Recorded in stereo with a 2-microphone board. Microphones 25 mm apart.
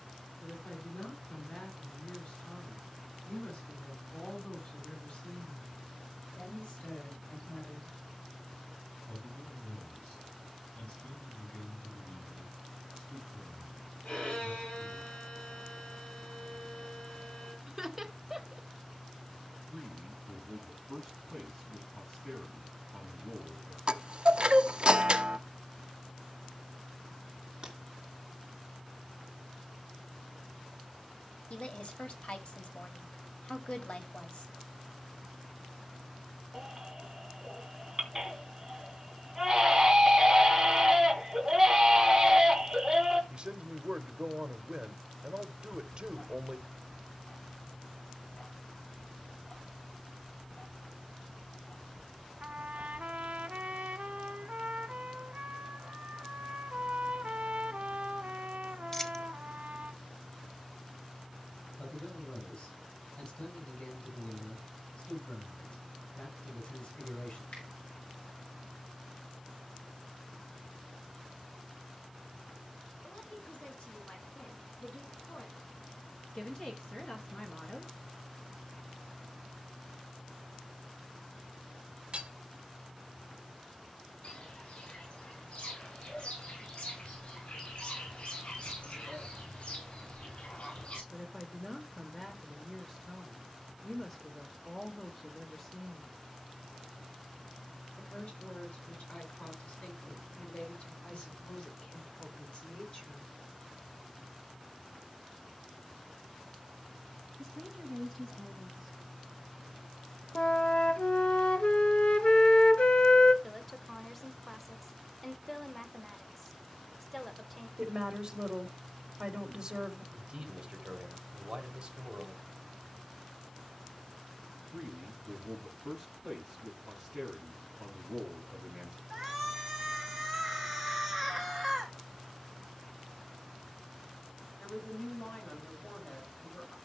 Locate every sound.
0.4 s a woman speaking: 80° left, 5.5 m
6.3 s a woman speaking: 80° left, 7.5 m
9.1 s a man speaking: 75° left (ahead or behind), 7 m
14.0 s a violin: 75° left (ahead or behind), 10 m
17.7 s laughter: 15° right (ahead or behind), 1.1 m
19.7 s a man speaking: 20° left (ahead or behind), 3 m
23.9 s a chime: 45° right (ahead or behind), 0.7 m
27.6 s breaking glass: 25° right (ahead or behind), 3 m
31.5 s a woman speaking: 60° left (ahead or behind), 1.8 m
36.5 s a baby crying: 15° right (ahead or behind), 3 m
43.3 s a man speaking: 40° right (ahead or behind), 0.9 m
45.7 s ticking: 65° left (ahead or behind), 6 m
52.4 s a trumpet: 75° right (ahead or behind), 0.7 m
58.9 s a dropped coin: 25° left (ahead or behind), 0.9 m
61.8 s a man speaking: 65° left (ahead or behind), 7.5 m
67.5 s a finger snap: 80° left, 6 m
73.0 s a woman speaking: 70° left (ahead or behind), 4.5 m
76.3 s a woman speaking: 50° left (ahead or behind), 4.5 m
82.1 s hammering: 45° right (ahead or behind), 1.5 m
84.2 s footsteps: 75° left (ahead or behind), 7.5 m; by 91.0 s 50° left (ahead or behind), 8 m
91.1 s a woman speaking: 10° left (ahead or behind), 1.4 m
98.0 s a woman speaking: 75° left (ahead or behind), 6.5 m
101.0 s a woman speaking: 45° left (ahead or behind), 4.5 m
107.4 s a woman speaking: 10° left (ahead or behind), 5 m
110.3 s a flute: 50° left (ahead or behind), 0.7 m
113.4 s a woman speaking: 5° left (ahead or behind), 1.0 m
117.8 s a woman speaking: 30° right (ahead or behind), 1.6 m
120.1 s a man speaking: 40° right (ahead or behind), 2.5 m
124.7 s a man speaking: 15° left (ahead or behind), 4 m
129.1 s a shout: centre (ahead or behind), 5 m
134.6 s a woman speaking: 75° left (ahead or behind), 5 m